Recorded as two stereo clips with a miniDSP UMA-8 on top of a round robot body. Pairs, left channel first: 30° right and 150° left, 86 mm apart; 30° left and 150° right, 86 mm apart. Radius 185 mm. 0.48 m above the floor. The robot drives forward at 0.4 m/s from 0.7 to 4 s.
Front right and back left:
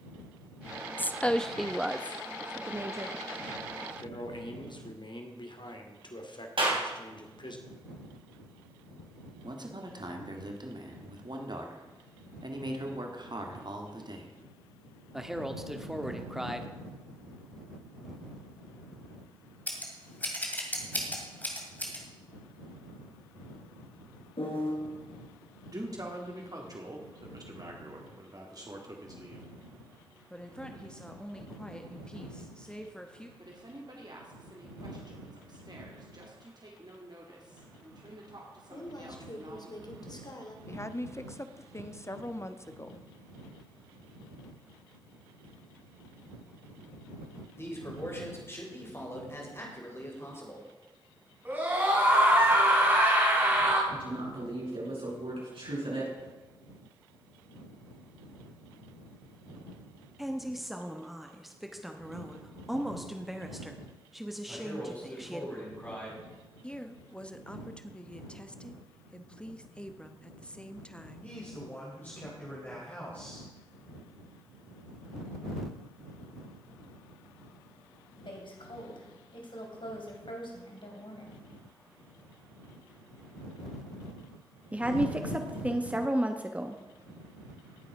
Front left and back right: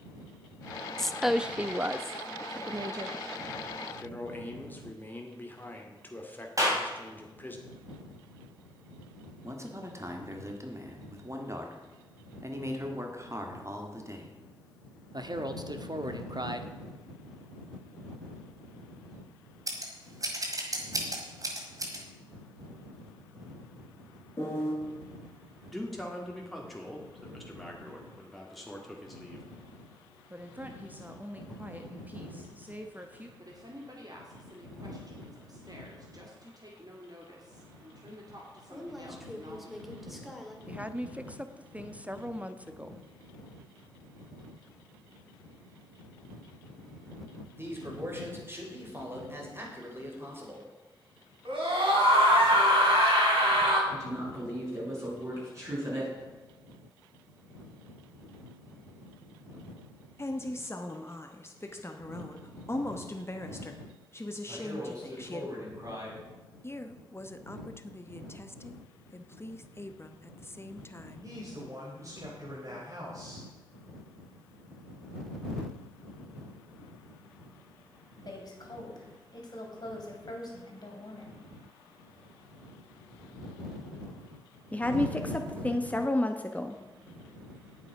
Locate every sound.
1.0 s a woman speaking: 45° right, 0.7 m; by 3.2 s 165° right, 1.0 m
4.0 s a man speaking: 35° right, 2.5 m
6.6 s a clap: 160° left, 3.5 m
9.4 s a man speaking: 160° left, 1.9 m
15.1 s a man speaking: 125° right, 1.4 m
19.7 s scissors: 100° right, 1.8 m
24.4 s a piano: 30° right, 4 m
25.7 s a man speaking: 120° left, 2 m
30.3 s a woman speaking: 100° right, 1.3 m
33.4 s a woman speaking: 175° left, 2.5 m
38.7 s a woman speaking: 60° right, 2.5 m
40.7 s a woman speaking: 80° right, 1.0 m
47.6 s a man speaking: 90° right, 3.5 m
51.5 s a scream: 145° right, 5 m
53.9 s a woman speaking: 155° left, 7 m
60.2 s a woman speaking: 65° left, 1.3 m
64.5 s a man speaking: 100° right, 5 m
66.6 s a woman speaking: 35° left, 1.1 m
71.2 s a man speaking: 100° right, 3 m
78.2 s a woman speaking: 10° right, 3.5 m
84.7 s a woman speaking: 90° left, 1.1 m